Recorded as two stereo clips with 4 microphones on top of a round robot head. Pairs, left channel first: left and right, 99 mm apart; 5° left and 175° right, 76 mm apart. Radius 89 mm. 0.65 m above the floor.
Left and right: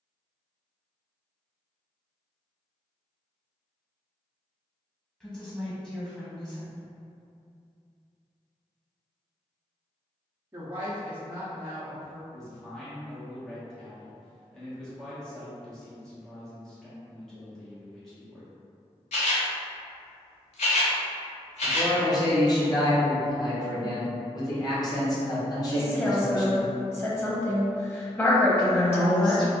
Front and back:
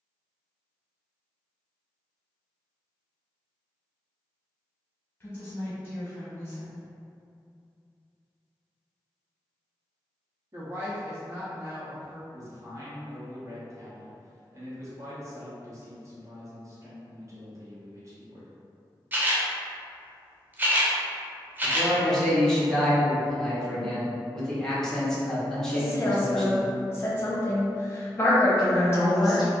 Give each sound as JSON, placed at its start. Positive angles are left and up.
{"t": 5.2, "sound": "a woman speaking", "azimuth_deg": 20, "distance_m": 1.0}
{"t": 10.5, "sound": "a woman speaking", "azimuth_deg": -155, "distance_m": 0.8}
{"t": 12.3, "sound": "a man speaking", "azimuth_deg": 175, "distance_m": 1.2}
{"t": 19.1, "sound": "a camera shutter", "azimuth_deg": 120, "distance_m": 0.6}
{"t": 21.6, "sound": "a man speaking", "azimuth_deg": 85, "distance_m": 1.2}
{"t": 25.7, "sound": "a woman speaking", "azimuth_deg": 40, "distance_m": 1.0}
{"t": 28.6, "sound": "a woman speaking", "azimuth_deg": 100, "distance_m": 1.3}